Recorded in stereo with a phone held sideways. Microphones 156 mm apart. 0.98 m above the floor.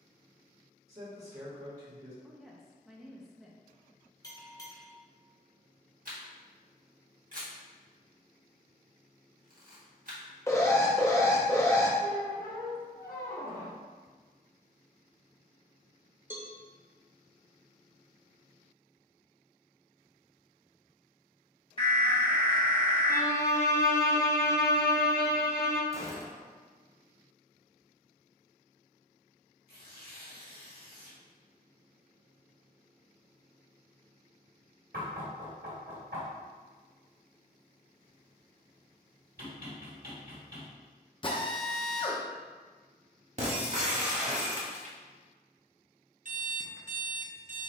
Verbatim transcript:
Said the Scarecrow to his... Oh, yes. My name is Smith.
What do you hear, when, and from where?
0.9 s a man speaking: 35° right (ahead or behind), 1.7 m
2.2 s a woman speaking: 5° right (ahead or behind), 0.6 m
4.2 s a bell: 25° left (ahead or behind), 1.0 m
6.0 s a camera shutter: 60° right (ahead or behind), 1.3 m
10.5 s an alarm: 20° left (ahead or behind), 0.7 m
12.0 s a squeak: 75° left (ahead or behind), 1.0 m
16.3 s a cowbell: 15° right (ahead or behind), 0.6 m
21.8 s an alarm: 30° left (ahead or behind), 1.6 m
23.1 s a violin: 20° left (ahead or behind), 0.6 m
25.9 s a gunshot: 20° right (ahead or behind), 0.5 m
29.7 s tearing paper: 80° left, 1.3 m
34.9 s knocking: 80° right, 1.6 m
41.2 s a drill: 35° left (ahead or behind), 0.7 m
43.4 s breaking glass: 50° right (ahead or behind), 0.9 m
46.2 s an alarm clock: 55° right (ahead or behind), 0.7 m